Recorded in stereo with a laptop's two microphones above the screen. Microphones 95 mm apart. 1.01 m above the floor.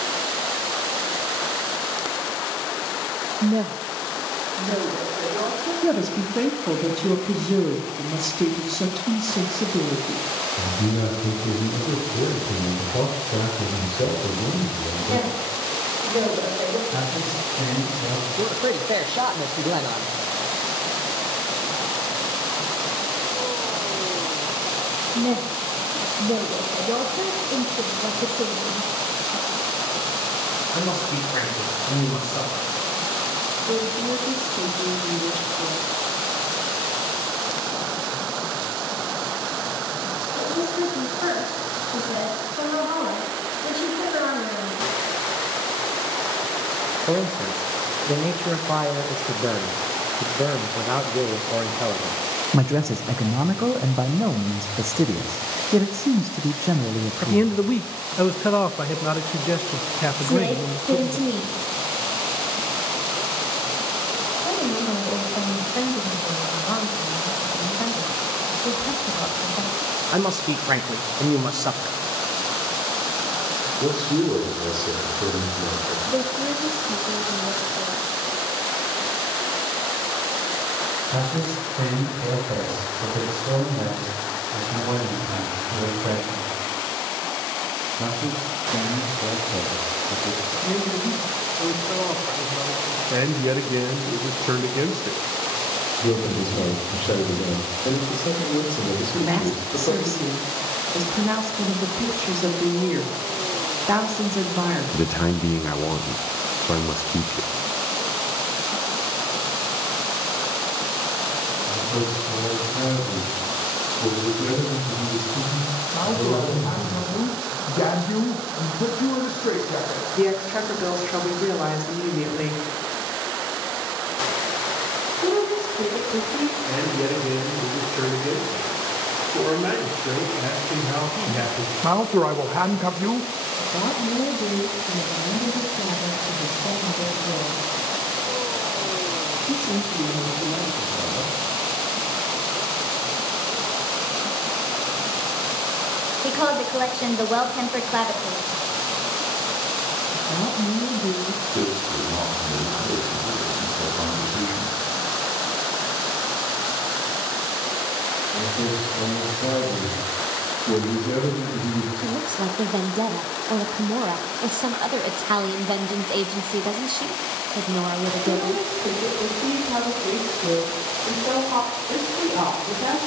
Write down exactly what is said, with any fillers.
Now, know that God has been faithful that you are preserved in a state of such insensibility. We're a pretty fair shot, Mister Glennon. Now, know that your first instinct was to kill me. I must be frantic, and you must suffer. Will you be taking English course? It was Vicky first, she said, from Valhalla, and she put her on her own. For instance, the nature of fire is to burn. It burns without will or intelligence. My dress is economical and by no means fastidious, yet it seems to be generally approved. At the end of the week, I was cut off by hypnotic suggestion. Half a grade. Give it to me. I must speak frankly, and you must suffer. What's your essay according to your The three speakers in this course. Cassius ten Eotes, porque the storm west was more than time to refresh me. Cassius ten Eotes, porque at the end of the week, I was cut off by hypnotic suggestion. And yet again, it was turned against it. He opened his heart and shut it down. And at the second wincing of his features, the Circe as pronounced one of the pictures of the year. Thousands admire. For the time being, I want you, so I must keep you. Athos smiled sadly, for it was evident that he was thinking. How will I handcuff you, gag you, and put you in a straitjacket? The exchequer bills shall be realized immediately. Will this critic proceed? And yet again, it was turned against him. For a magistrate asked him how he happened. Mount, or I will handcuff you. What will do he abandoned his father to the stepmother's will? He seems to be a most delightful fellow. He called the collection the Well-Tempered Clavicle. What will do? This will not make a difference in our conversation. Athos smiled sadly, for it was evident that he was... He looks like the Vendetta, or the Camorra, or some other Italian vengeance agency, doesn't she? Said Nora with a giggle. Miss Cricket perceived how the case stood, and so hopped briskly off without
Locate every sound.
3.4 s a woman speaking: 40° right (ahead or behind), 0.5 m; by 5.7 s 80° right, 2.5 m
5.8 s a woman speaking: centre (ahead or behind), 0.9 m
10.6 s a man speaking: 85° left, 3.5 m
15.0 s a woman speaking: 85° right, 5.5 m
16.9 s a man speaking: 50° right (ahead or behind), 6.5 m
18.4 s a man speaking: 55° right (ahead or behind), 0.9 m
25.1 s a woman speaking: 70° right (ahead or behind), 1.2 m
30.7 s a man speaking: 40° left (ahead or behind), 4.5 m
33.6 s a woman speaking: 70° right (ahead or behind), 1.9 m
40.4 s a woman speaking: 65° right (ahead or behind), 5 m
47.1 s a man speaking: 10° right (ahead or behind), 0.8 m
52.5 s a man speaking: 30° right (ahead or behind), 0.6 m
57.2 s a man speaking: 20° left (ahead or behind), 0.6 m
60.2 s a woman speaking: 25° right (ahead or behind), 2 m
64.4 s a woman speaking: 30° left (ahead or behind), 1.2 m
70.1 s a man speaking: 40° right (ahead or behind), 0.8 m
73.8 s a man speaking: 55° right (ahead or behind), 3 m
76.1 s a woman speaking: 30° right (ahead or behind), 1.5 m
81.1 s a man speaking: 70° right (ahead or behind), 3.5 m
88.0 s a man speaking: 15° left (ahead or behind), 1.8 m
90.5 s a man speaking: 15° left (ahead or behind), 1.8 m
93.1 s a man speaking: 40° right (ahead or behind), 0.8 m
96.0 s a man speaking: 65° left (ahead or behind), 1.9 m
99.1 s a woman speaking: 30° right (ahead or behind), 1.1 m
104.9 s a man speaking: 30° left (ahead or behind), 0.5 m
111.7 s a man speaking: 25° left (ahead or behind), 5.5 m
115.9 s a woman speaking: 55° left (ahead or behind), 1.4 m
120.2 s a woman speaking: 10° right (ahead or behind), 2.5 m
125.2 s a woman speaking: 35° right (ahead or behind), 3 m
126.7 s a man speaking: 15° right (ahead or behind), 2.5 m
131.8 s a woman speaking: 30° right (ahead or behind), 0.7 m
133.6 s a woman speaking: 65° left (ahead or behind), 2 m
139.5 s a man speaking: 25° right (ahead or behind), 2.5 m
146.2 s a woman speaking: 10° right (ahead or behind), 1.2 m
150.1 s a woman speaking: 40° left (ahead or behind), 0.9 m
151.5 s a man speaking: 50° right (ahead or behind), 2.0 m
158.3 s a man speaking: 55° left (ahead or behind), 6 m
162.0 s a woman speaking: 55° right (ahead or behind), 0.7 m
168.2 s a woman speaking: 65° right (ahead or behind), 4 m